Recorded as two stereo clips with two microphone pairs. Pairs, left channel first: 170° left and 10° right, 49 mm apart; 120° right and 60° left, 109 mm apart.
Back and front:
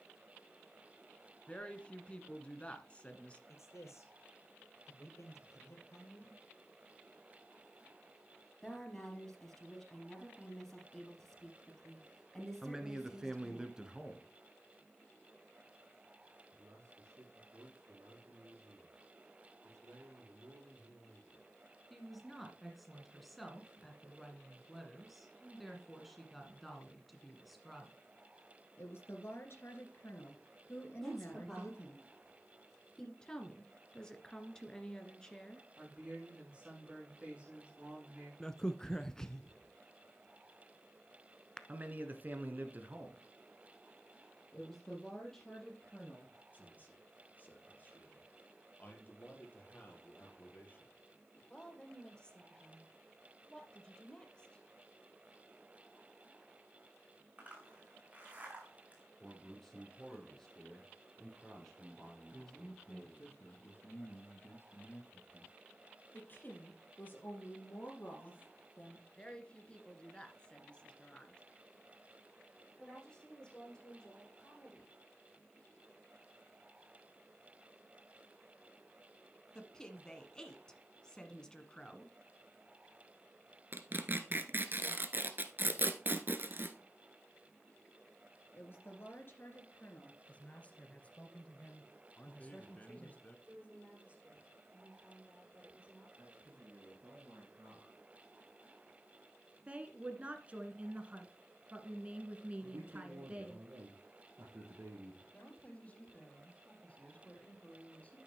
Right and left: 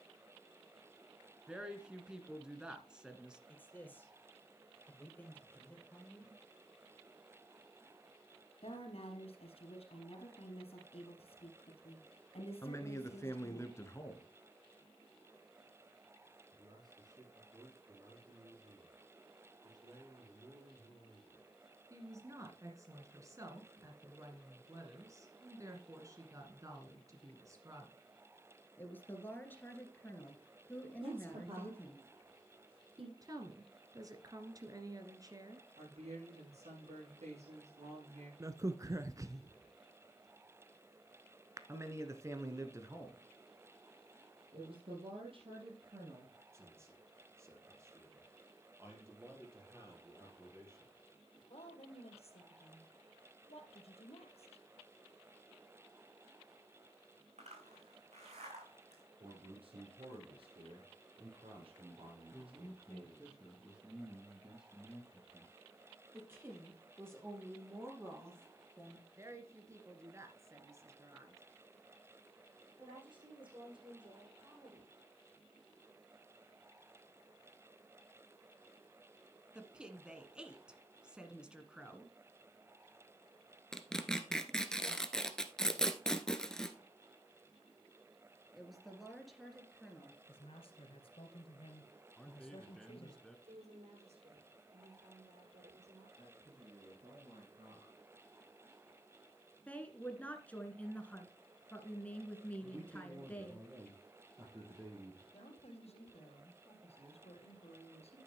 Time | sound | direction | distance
1.5 | a woman speaking | 135° left | 1.5 m
3.5 | a man speaking | 165° left | 3 m
8.6 | a woman speaking | 110° right | 3.5 m
12.6 | a man speaking | 75° right | 1.5 m
16.5 | a man speaking | 10° left | 5.5 m
21.9 | a woman speaking | 80° left | 1.8 m
28.8 | a woman speaking | 170° left | 2.5 m
31.0 | a woman speaking | 90° left | 6 m
33.2 | a woman speaking | 100° left | 1.7 m
35.8 | a woman speaking | 60° left | 8.5 m
38.4 | a crack | 100° left | 0.7 m
41.7 | a man speaking | 10° left | 1.6 m
44.5 | a woman speaking | 90° left | 4 m
46.5 | a man speaking | 120° left | 4 m
51.5 | a woman speaking | 115° right | 3.5 m
57.4 | a zipper | 50° left | 3.5 m
59.2 | a man speaking | 90° left | 6.5 m
62.3 | a man speaking | 140° left | 4.5 m
66.1 | a woman speaking | 125° left | 4 m
69.2 | a woman speaking | 110° left | 2.0 m
72.8 | a woman speaking | 100° left | 7 m
79.5 | a woman speaking | 125° left | 1.5 m
83.7 | tearing paper | 40° right | 1.1 m
88.5 | a woman speaking | 150° left | 3 m
90.3 | a man speaking | 130° right | 2.5 m
92.2 | a man speaking | 160° left | 1.3 m
93.5 | a woman speaking | 60° left | 9 m
96.2 | a man speaking | 25° left | 2.5 m
99.7 | a woman speaking | 55° right | 1.9 m
102.6 | a man speaking | straight ahead | 3.5 m
105.3 | a woman speaking | 130° right | 4 m